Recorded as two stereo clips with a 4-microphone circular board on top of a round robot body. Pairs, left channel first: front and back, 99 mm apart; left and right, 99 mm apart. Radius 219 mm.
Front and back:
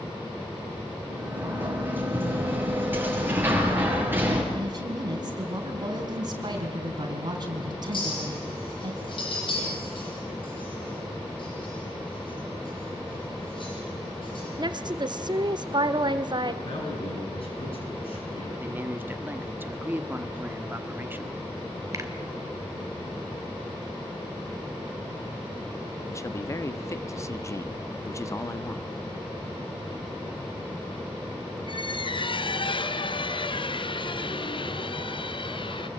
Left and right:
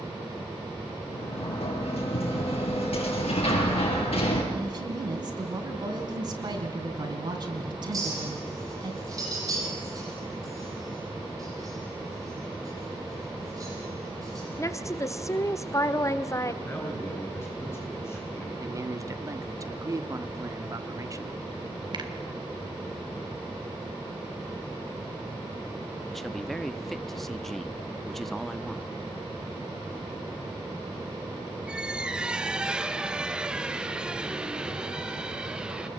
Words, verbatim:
In a few minutes, the water boiled in spite of everybody watching it attentively. And next to the serious vital anxiety. They managed at length to agree upon a plan of operation. I shall be very fit to see Jane, which is all I want.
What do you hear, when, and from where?
1.1 s a sliding door: 110° left, 6 m
4.5 s a woman speaking: 135° right, 4 m
7.9 s a clink: 35° right, 9.5 m
14.6 s a woman speaking: 145° left, 1.6 m
16.6 s a man speaking: 25° left, 8 m
18.6 s a man speaking: 120° right, 1.7 m
21.9 s a finger snap: 125° right, 2.5 m
26.1 s a man speaking: 5° left, 1.4 m
31.7 s a squeak: 10° right, 1.2 m